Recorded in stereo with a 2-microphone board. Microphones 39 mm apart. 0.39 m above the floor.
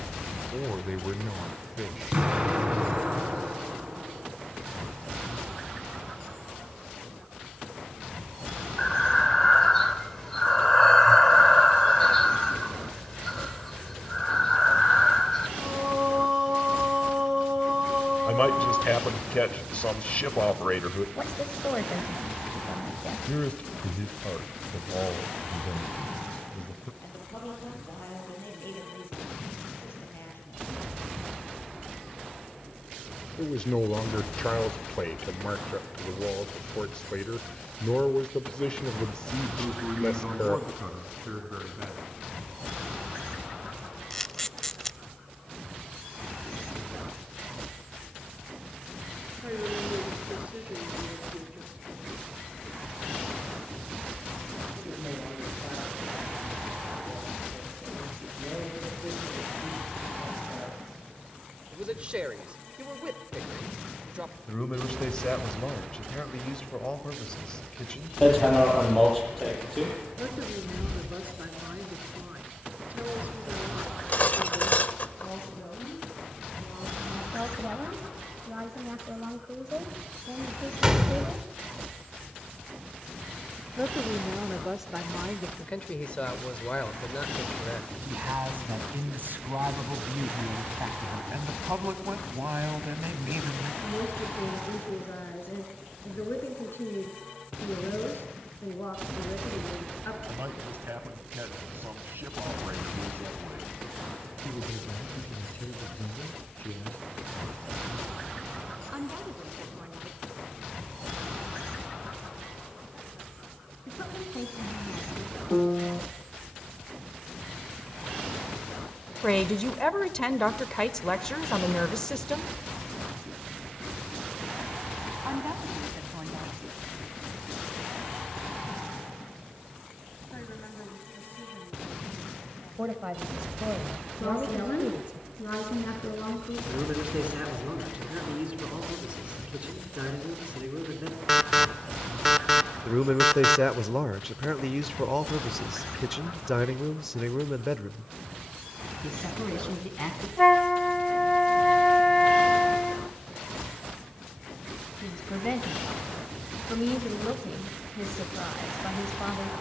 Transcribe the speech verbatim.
or they were not fish. I might just happen to catch some ship operator who... What's this sword then? Nearest to his heart of all humanity. It was no longer child's play to march up to the walls of Fort Slater, nor was the position of the besieged less terrible. The cutter fared very badly. It was at Sherry's. You were with Pickering. You dropped... The room in which they sat was large, apparently used for all purposes. Kitchen... Let's hang out on mulch detector too. Let the renown of us by mine decline. Tell us who thou art. Walter Dillon. Walter Dillon. Rising after a long cruising. Then the case of the table. Let the renown of us by mind decline. The country he saw was wild, but not picturesque. He has that indescribable beauty and effect about it. And the public went wild, and they made him... A moisture came into his eyes, and as the whipping continued, he arose and walked irregularly up. I might just happen to catch some ship operator who was up late. You will go back into Matilda's window? She asked. Undoubtedly, said Thorndyke. The footman placed in her hand the card. Ray, did you ever attend Doctor Kite's lectures on the nervous system? Undoubtedly, said Thorndyke. I remember with precision those words. Fortified with his story. Walter Dillon, rising after a long cruise. The room in which they sat was large, apparently used for all purposes. The kitchen, dining room, sitting room, and bedroom. The room in which they sat was large, apparently used for all purposes. Kitchen, dining room, sitting room, and bedroom. His separation with the active... He was prevented, however, from even looking his surprise by his father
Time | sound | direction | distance
0.5 | a man speaking | 5° right (ahead or behind) | 1.1 m
2.1 | an explosion | 20° right (ahead or behind) | 4.5 m
8.8 | breathing | 10° left (ahead or behind) | 1.4 m
15.6 | singing | 10° right (ahead or behind) | 4.5 m
18.3 | a man speaking | 35° left (ahead or behind) | 1.7 m
21.1 | a woman speaking | 30° left (ahead or behind) | 1.9 m
23.3 | a man speaking | 35° left (ahead or behind) | 1.3 m
27.0 | a woman speaking | 80° left | 9 m
33.4 | a man speaking | 25° left (ahead or behind) | 0.9 m
39.6 | a man speaking | 5° right (ahead or behind) | 4 m
44.1 | a camera shutter | 10° left (ahead or behind) | 0.6 m
49.4 | a woman speaking | 35° right (ahead or behind) | 6 m
54.8 | a man speaking | 15° left (ahead or behind) | 10 m
61.7 | a man speaking | 30° right (ahead or behind) | 1.4 m
64.5 | a man speaking | 20° left (ahead or behind) | 1.8 m
68.2 | hammering | 5° left (ahead or behind) | 8.5 m
70.2 | a woman speaking | 45° right (ahead or behind) | 4 m
73.9 | cutlery clinking | 45° left (ahead or behind) | 0.9 m
75.2 | a woman speaking | 85° left | 9 m
77.3 | a woman speaking | 20° right (ahead or behind) | 2 m
80.8 | a gunshot | 15° right (ahead or behind) | 1.2 m
83.8 | a woman speaking | 10° right (ahead or behind) | 0.8 m
85.6 | a man speaking | 30° left (ahead or behind) | 1.4 m
88.0 | a man speaking | 60° right (ahead or behind) | 2.5 m
91.3 | a woman speaking | 65° right (ahead or behind) | 2.5 m
93.8 | a woman speaking | 70° left (ahead or behind) | 5.5 m
100.3 | a man speaking | 60° right (ahead or behind) | 3 m
104.4 | a man speaking | 50° left (ahead or behind) | 4 m
108.9 | a woman speaking | 25° right (ahead or behind) | 4.5 m
113.9 | a woman speaking | 70° left (ahead or behind) | 3.5 m
115.5 | a piano | 10° left (ahead or behind) | 2 m
119.2 | a woman speaking | 15° left (ahead or behind) | 1.1 m
125.2 | a woman speaking | 50° right (ahead or behind) | 3 m
130.3 | a woman speaking | 65° left (ahead or behind) | 3 m
132.8 | a woman speaking | 30° right (ahead or behind) | 1.8 m
134.2 | a woman speaking | 70° left (ahead or behind) | 5.5 m
136.7 | a man speaking | 25° right (ahead or behind) | 5.5 m
141.3 | an alarm | 5° right (ahead or behind) | 0.9 m
142.8 | a man speaking | 10° right (ahead or behind) | 0.8 m
149.0 | a man speaking | 25° left (ahead or behind) | 4.5 m
150.4 | a flute | 15° left (ahead or behind) | 0.8 m
155.0 | a woman speaking | 15° left (ahead or behind) | 2.5 m